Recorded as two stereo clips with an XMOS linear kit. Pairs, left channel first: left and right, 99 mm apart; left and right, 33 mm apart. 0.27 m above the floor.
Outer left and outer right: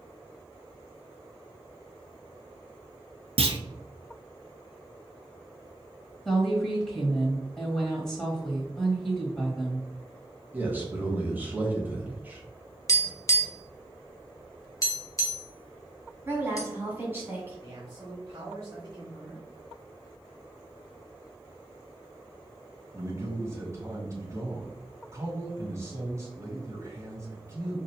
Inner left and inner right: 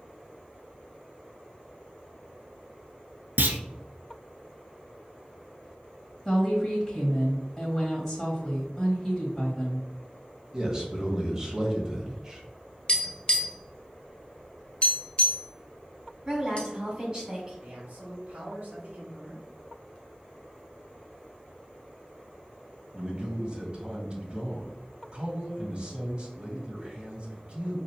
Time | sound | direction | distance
3.4 | a clunk | 80° right | 0.5 m
6.2 | a woman speaking | 5° left (ahead or behind) | 1.7 m
10.5 | a man speaking | 20° right (ahead or behind) | 0.9 m
12.9 | tapping | 35° left (ahead or behind) | 0.7 m
16.2 | a woman speaking | 20° right (ahead or behind) | 1.7 m
17.6 | a man speaking | 40° right (ahead or behind) | 1.2 m
22.9 | a man speaking | 30° right (ahead or behind) | 1.9 m